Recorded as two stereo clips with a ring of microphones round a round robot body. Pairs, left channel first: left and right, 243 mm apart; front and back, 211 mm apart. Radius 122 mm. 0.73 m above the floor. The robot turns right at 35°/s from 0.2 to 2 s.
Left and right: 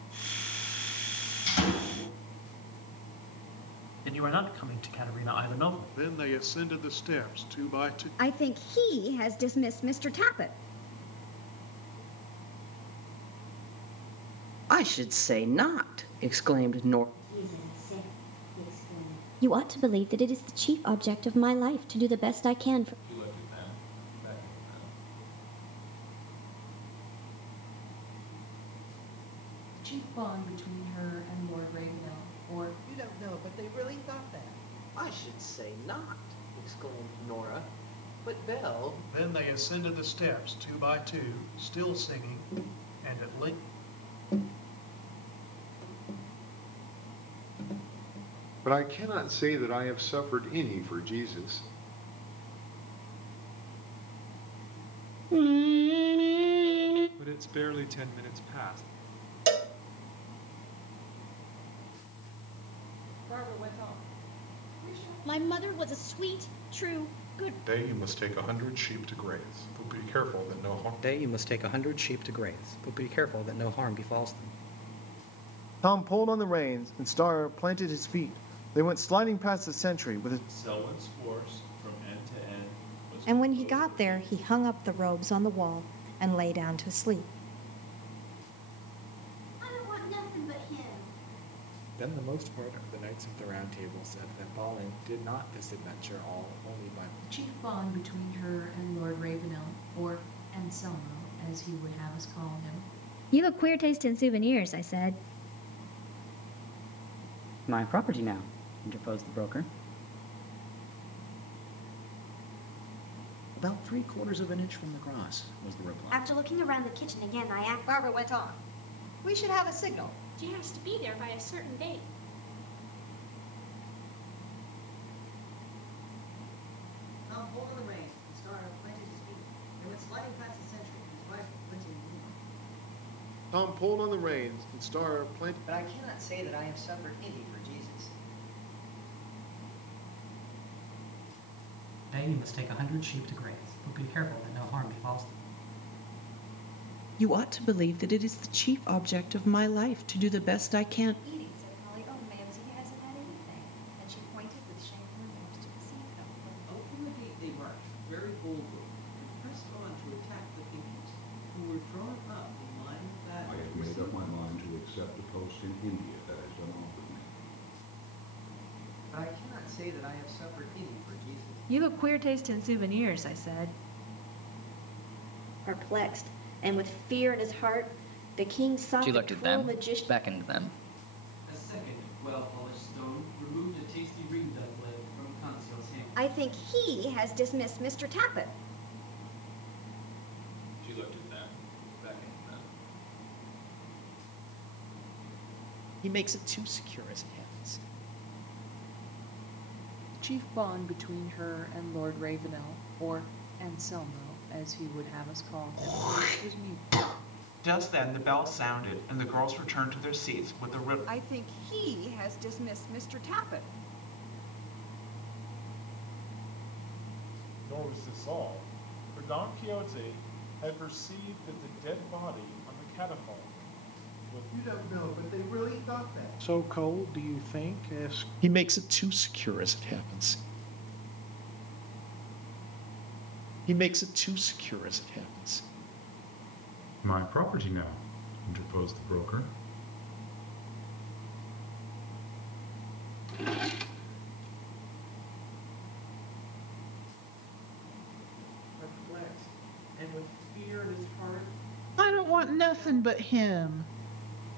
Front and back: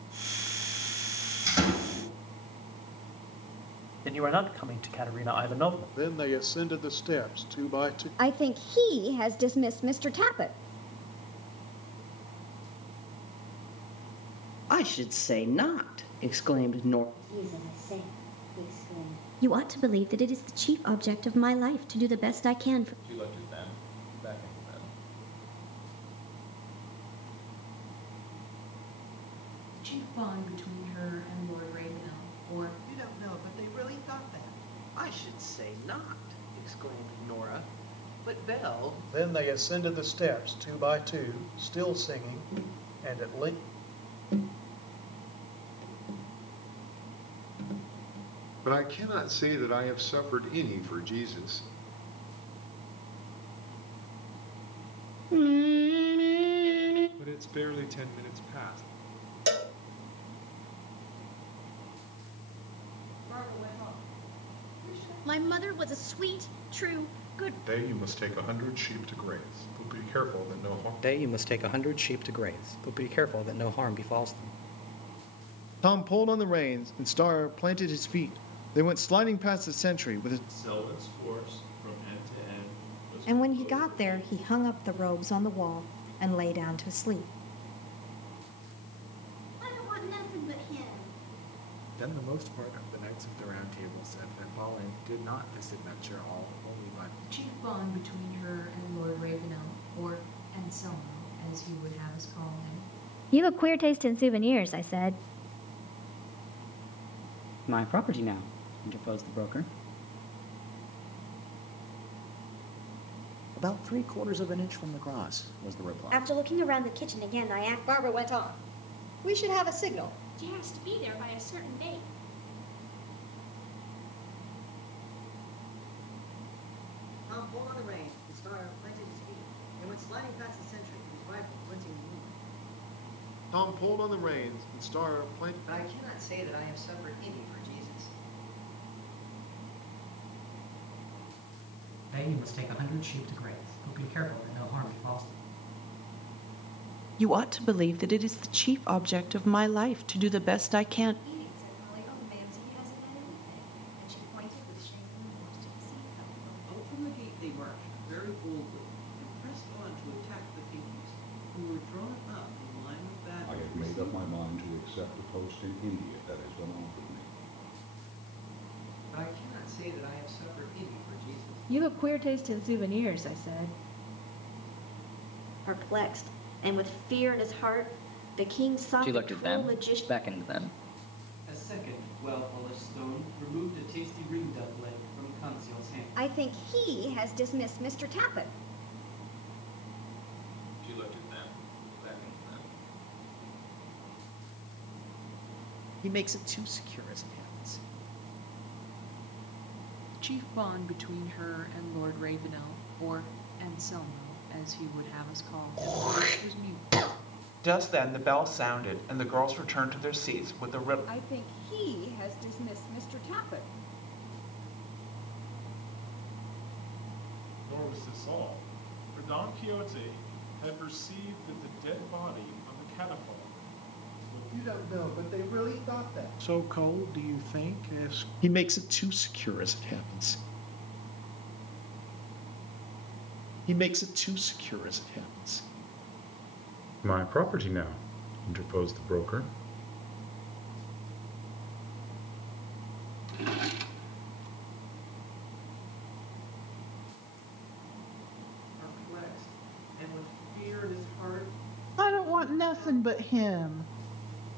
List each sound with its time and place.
1.5 s a door slam: 105° left, 7.5 m; by 2.1 s 120° left, 7.5 m
4.0 s a man speaking: 100° left, 2 m
6.0 s a man speaking: 70° left, 0.9 m
8.2 s a woman speaking: 120° left, 0.7 m
14.7 s a woman speaking: 50° right, 0.9 m
17.1 s a woman speaking: 130° left, 3 m
19.4 s a woman speaking: 155° right, 0.7 m
23.0 s a man speaking: 110° left, 3 m
29.8 s a woman speaking: 165° left, 4.5 m
32.9 s a man speaking: 160° right, 3.5 m
35.0 s a woman speaking: 165° left, 3 m
39.1 s a man speaking: 110° left, 2.5 m
42.5 s tapping: 165° left, 1.6 m
48.6 s a man speaking: 170° right, 2.5 m
55.3 s singing: 145° right, 0.9 m
57.2 s a man speaking: 130° right, 1.7 m
59.5 s a cowbell: 130° right, 1.8 m
63.3 s a woman speaking: 140° right, 3.5 m
65.2 s a woman speaking: 155° left, 1.5 m
67.6 s a man speaking: 135° right, 2.5 m
71.0 s a man speaking: 45° left, 0.8 m
75.8 s a man speaking: 15° left, 0.6 m
80.5 s a man speaking: 160° right, 7 m
83.3 s a woman speaking: 45° right, 0.7 m
89.6 s a woman speaking: 140° left, 9 m
92.0 s a man speaking: 145° right, 1.9 m
97.2 s a woman speaking: straight behind, 6 m
103.3 s a woman speaking: 80° left, 0.6 m
107.7 s a man speaking: 15° left, 0.7 m
113.6 s a man speaking: 110° left, 1.4 m
116.1 s a woman speaking: 130° left, 2 m
117.9 s a woman speaking: 120° left, 2.5 m
120.4 s a woman speaking: 140° right, 3 m
127.3 s a man speaking: 145° left, 8.5 m
133.5 s a man speaking: 40° right, 1.3 m
135.7 s a man speaking: 150° right, 5.5 m
142.1 s a man speaking: 135° right, 4.5 m
147.2 s a woman speaking: 100° left, 0.8 m
151.2 s a woman speaking: 150° right, 5 m
156.7 s a woman speaking: 165° left, 9 m
163.5 s a man speaking: 140° left, 2.5 m
169.1 s a man speaking: 175° right, 7 m
171.7 s a woman speaking: 110° right, 1.5 m
175.7 s a woman speaking: 145° right, 2 m
179.0 s a man speaking: 85° right, 1.0 m
181.5 s a man speaking: 130° left, 5 m
186.2 s a woman speaking: 130° right, 1.6 m
190.8 s a man speaking: 150° right, 8.5 m
196.0 s a man speaking: 140° right, 1.0 m
200.1 s a woman speaking: 170° right, 1.5 m
205.8 s throat clearing: 110° left, 3 m
207.6 s a woman speaking: 110° left, 3 m
211.1 s a woman speaking: 70° right, 1.3 m
217.7 s a man speaking: 170° left, 3.5 m
224.5 s a man speaking: 135° left, 3 m
226.4 s a man speaking: 175° left, 1.5 m
228.4 s a man speaking: 40° right, 0.7 m
233.7 s a man speaking: 135° right, 1.3 m
237.0 s a man speaking: 100° left, 3 m
243.3 s a drawer: 175° left, 1.2 m
248.8 s a woman speaking: 155° right, 9.5 m
252.0 s a woman speaking: 110° right, 0.8 m